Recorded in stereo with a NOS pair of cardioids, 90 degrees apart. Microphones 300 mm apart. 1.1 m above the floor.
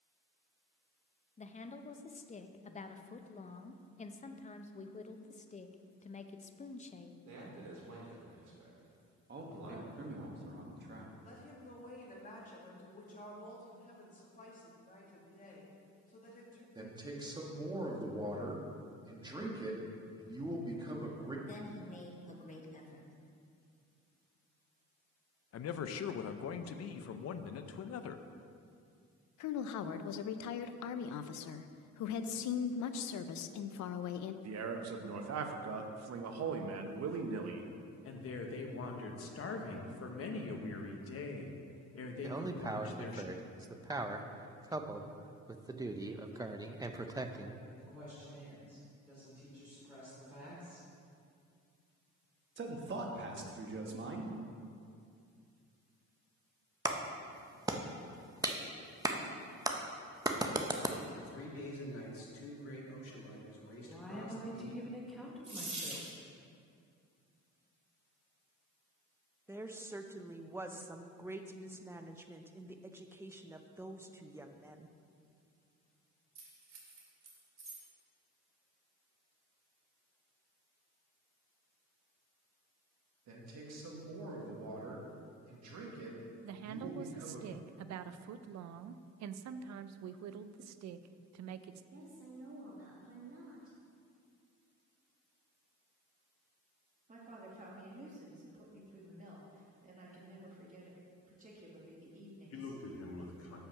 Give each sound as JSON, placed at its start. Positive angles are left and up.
{"t": 1.4, "sound": "a woman speaking", "azimuth_deg": 25, "distance_m": 0.6}
{"t": 7.2, "sound": "a man speaking", "azimuth_deg": -70, "distance_m": 3.0}
{"t": 9.3, "sound": "a man speaking", "azimuth_deg": -35, "distance_m": 1.5}
{"t": 11.2, "sound": "a woman speaking", "azimuth_deg": 25, "distance_m": 2.0}
{"t": 16.8, "sound": "a man speaking", "azimuth_deg": -15, "distance_m": 1.4}
{"t": 21.5, "sound": "a woman speaking", "azimuth_deg": 25, "distance_m": 1.3}
{"t": 25.5, "sound": "a man speaking", "azimuth_deg": 55, "distance_m": 0.6}
{"t": 29.4, "sound": "a woman speaking", "azimuth_deg": 70, "distance_m": 0.6}
{"t": 34.4, "sound": "a man speaking", "azimuth_deg": -60, "distance_m": 0.9}
{"t": 38.0, "sound": "a woman speaking", "azimuth_deg": 50, "distance_m": 1.1}
{"t": 42.2, "sound": "a man speaking", "azimuth_deg": -15, "distance_m": 0.6}
{"t": 47.7, "sound": "a woman speaking", "azimuth_deg": -5, "distance_m": 3.0}
{"t": 52.6, "sound": "a man speaking", "azimuth_deg": -40, "distance_m": 1.3}
{"t": 56.9, "sound": "a clap", "azimuth_deg": -10, "distance_m": 0.6}
{"t": 61.1, "sound": "a man speaking", "azimuth_deg": 45, "distance_m": 2.0}
{"t": 63.9, "sound": "a woman speaking", "azimuth_deg": 0, "distance_m": 1.5}
{"t": 65.5, "sound": "a dropped coin", "azimuth_deg": -25, "distance_m": 1.8}
{"t": 69.5, "sound": "a woman speaking", "azimuth_deg": -10, "distance_m": 0.6}
{"t": 76.3, "sound": "keys jangling", "azimuth_deg": -45, "distance_m": 2.0}
{"t": 83.3, "sound": "a man speaking", "azimuth_deg": -65, "distance_m": 1.9}
{"t": 86.4, "sound": "a woman speaking", "azimuth_deg": -65, "distance_m": 0.5}
{"t": 91.9, "sound": "a woman speaking", "azimuth_deg": -50, "distance_m": 2.0}
{"t": 97.1, "sound": "a woman speaking", "azimuth_deg": -25, "distance_m": 1.7}
{"t": 102.5, "sound": "a man speaking", "azimuth_deg": 50, "distance_m": 1.6}